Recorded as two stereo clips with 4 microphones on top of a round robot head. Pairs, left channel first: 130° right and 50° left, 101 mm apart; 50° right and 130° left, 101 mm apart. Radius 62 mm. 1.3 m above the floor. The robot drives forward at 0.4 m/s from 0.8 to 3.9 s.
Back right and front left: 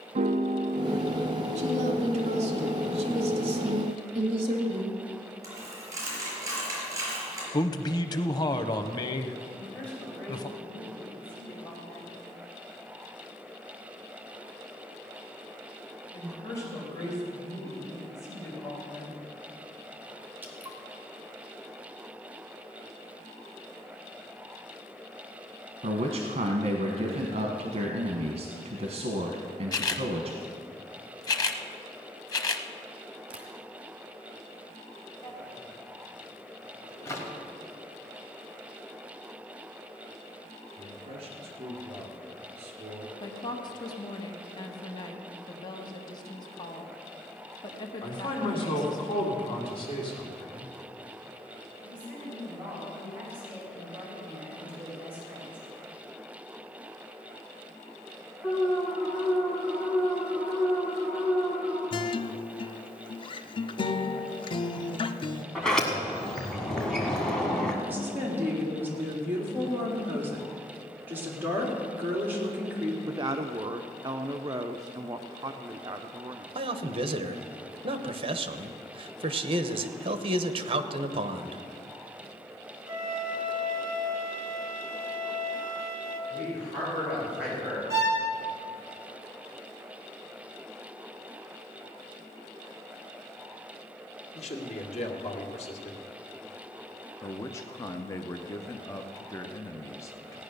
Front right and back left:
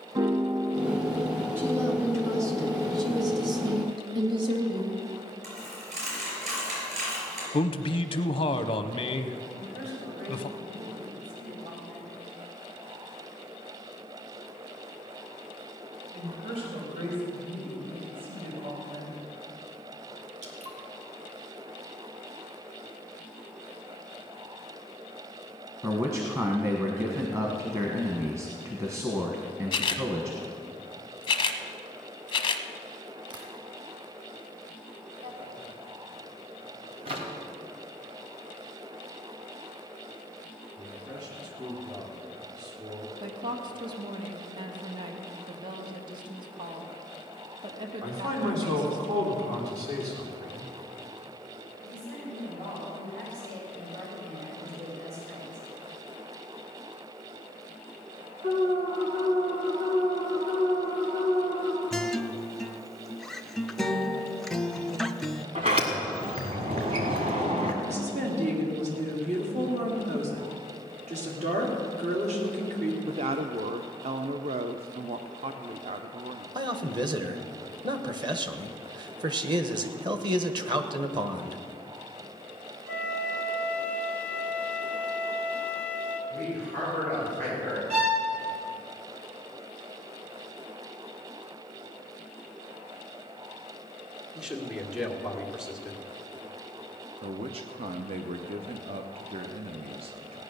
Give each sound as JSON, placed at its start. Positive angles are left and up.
{"t": 0.1, "sound": "a piano", "azimuth_deg": 70, "distance_m": 0.6}
{"t": 1.6, "sound": "a woman speaking", "azimuth_deg": 60, "distance_m": 2.0}
{"t": 5.4, "sound": "a dropped coin", "azimuth_deg": 110, "distance_m": 5.0}
{"t": 7.5, "sound": "a man speaking", "azimuth_deg": -80, "distance_m": 0.8}
{"t": 9.5, "sound": "a woman speaking", "azimuth_deg": 150, "distance_m": 6.0}
{"t": 16.1, "sound": "a woman speaking", "azimuth_deg": 165, "distance_m": 5.5}
{"t": 20.4, "sound": "dripping", "azimuth_deg": 125, "distance_m": 2.0}
{"t": 25.8, "sound": "a man speaking", "azimuth_deg": 70, "distance_m": 1.3}
{"t": 29.7, "sound": "a camera shutter", "azimuth_deg": -85, "distance_m": 1.0}
{"t": 33.3, "sound": "tapping", "azimuth_deg": 80, "distance_m": 3.0}
{"t": 35.2, "sound": "a drawer", "azimuth_deg": 165, "distance_m": 2.0}
{"t": 40.8, "sound": "a man speaking", "azimuth_deg": 80, "distance_m": 4.0}
{"t": 43.2, "sound": "a woman speaking", "azimuth_deg": 180, "distance_m": 1.5}
{"t": 48.0, "sound": "a man speaking", "azimuth_deg": -175, "distance_m": 3.5}
{"t": 51.8, "sound": "a woman speaking", "azimuth_deg": 125, "distance_m": 7.0}
{"t": 58.4, "sound": "an alarm", "azimuth_deg": 155, "distance_m": 5.5}
{"t": 61.9, "sound": "a guitar", "azimuth_deg": -135, "distance_m": 0.6}
{"t": 65.5, "sound": "a sliding door", "azimuth_deg": 145, "distance_m": 1.6}
{"t": 67.8, "sound": "a woman speaking", "azimuth_deg": 120, "distance_m": 3.0}
{"t": 73.1, "sound": "a woman speaking", "azimuth_deg": 105, "distance_m": 0.6}
{"t": 76.5, "sound": "a man speaking", "azimuth_deg": 85, "distance_m": 1.1}
{"t": 82.9, "sound": "a flute", "azimuth_deg": -125, "distance_m": 1.9}
{"t": 86.3, "sound": "a man speaking", "azimuth_deg": 130, "distance_m": 6.5}
{"t": 87.9, "sound": "a violin", "azimuth_deg": 110, "distance_m": 2.5}
{"t": 94.3, "sound": "a man speaking", "azimuth_deg": -145, "distance_m": 2.0}
{"t": 97.2, "sound": "a man speaking", "azimuth_deg": 165, "distance_m": 0.7}